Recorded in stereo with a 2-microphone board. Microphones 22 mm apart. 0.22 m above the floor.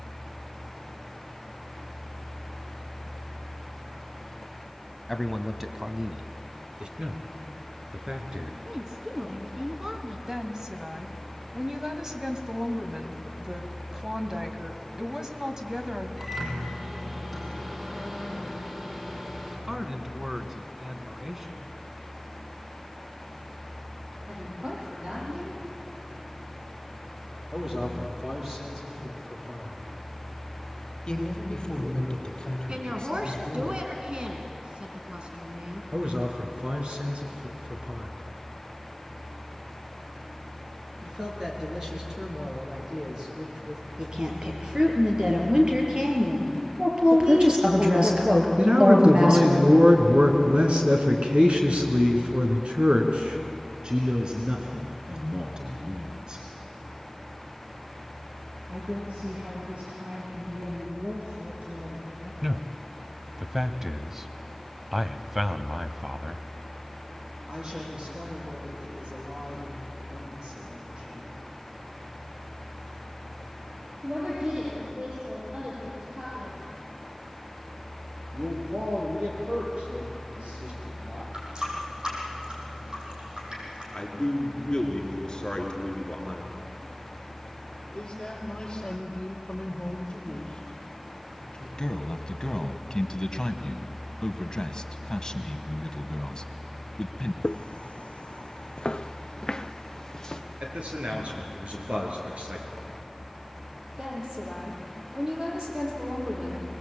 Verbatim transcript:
Everyone looked at Carlini. Işte, the factory. Thanks, being happy. Then, said I, when you led us against the lumbermen, the Klondiker, it wasn't altogether a... ardent words of admiration. Have you quite forgotten me? I was offered five cents a foot for fire. Even before we looked at the country. Can your horse do it or can it? Said the clustering man. I was offered five cents a foot for pine. He felt that delicious turmoil of ideas, which with... You can't pick fruit in the dead of winter, can you? Or the purchase of a dress coat in our divine Lord worked less efficaciously for the church. She knows nothing of malted beans. I don't see how this time can be any worse. No. The fact is, I have found my father. I shall discover whether it is alive and said whoever did it was wasteful of other people's property. You'll fall and get hurt, insisted Locke. I'd be really sorry to leave you behind. Is that my son of you coming home to roost? Girl after girl came to the tribune, overdressed, fashion-hating little girls, with pin. At this announcement, there was a buzz of excitement. Then, said I, when you led us against the lumbermen,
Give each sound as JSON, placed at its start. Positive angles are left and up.
{"t": 5.1, "sound": "a man speaking", "side_deg": 5, "distance_m": 1.1}
{"t": 7.0, "sound": "a man speaking", "side_deg": -45, "distance_m": 3.5}
{"t": 8.7, "sound": "a woman speaking", "side_deg": -25, "distance_m": 1.8}
{"t": 10.3, "sound": "a woman speaking", "side_deg": -25, "distance_m": 1.7}
{"t": 16.2, "sound": "a microwave", "side_deg": -20, "distance_m": 5.5}
{"t": 19.7, "sound": "a man speaking", "side_deg": -20, "distance_m": 2.0}
{"t": 24.3, "sound": "a woman speaking", "side_deg": -65, "distance_m": 9.5}
{"t": 27.5, "sound": "a man speaking", "side_deg": -20, "distance_m": 6.5}
{"t": 31.1, "sound": "a man speaking", "side_deg": 35, "distance_m": 5.0}
{"t": 32.7, "sound": "a woman speaking", "side_deg": -50, "distance_m": 2.0}
{"t": 35.9, "sound": "a man speaking", "side_deg": -55, "distance_m": 3.0}
{"t": 41.0, "sound": "a man speaking", "side_deg": -25, "distance_m": 4.5}
{"t": 44.0, "sound": "a woman speaking", "side_deg": -35, "distance_m": 5.0}
{"t": 47.1, "sound": "a woman speaking", "side_deg": -45, "distance_m": 4.5}
{"t": 48.6, "sound": "a man speaking", "side_deg": -60, "distance_m": 3.0}
{"t": 53.8, "sound": "a man speaking", "side_deg": -40, "distance_m": 2.5}
{"t": 58.7, "sound": "a woman speaking", "side_deg": -75, "distance_m": 4.5}
{"t": 62.4, "sound": "a man speaking", "side_deg": -15, "distance_m": 0.9}
{"t": 67.5, "sound": "a woman speaking", "side_deg": -40, "distance_m": 9.5}
{"t": 74.0, "sound": "a woman speaking", "side_deg": -50, "distance_m": 6.0}
{"t": 78.3, "sound": "a man speaking", "side_deg": -65, "distance_m": 5.5}
{"t": 81.3, "sound": "a running tap", "side_deg": -40, "distance_m": 5.5}
{"t": 83.9, "sound": "a man speaking", "side_deg": 30, "distance_m": 4.0}
{"t": 87.9, "sound": "a man speaking", "side_deg": 30, "distance_m": 4.5}
{"t": 91.8, "sound": "a man speaking", "side_deg": 30, "distance_m": 1.2}
{"t": 97.4, "sound": "footsteps", "side_deg": 50, "distance_m": 0.6}
{"t": 100.6, "sound": "a man speaking", "side_deg": -70, "distance_m": 4.5}
{"t": 104.0, "sound": "a woman speaking", "side_deg": -30, "distance_m": 6.5}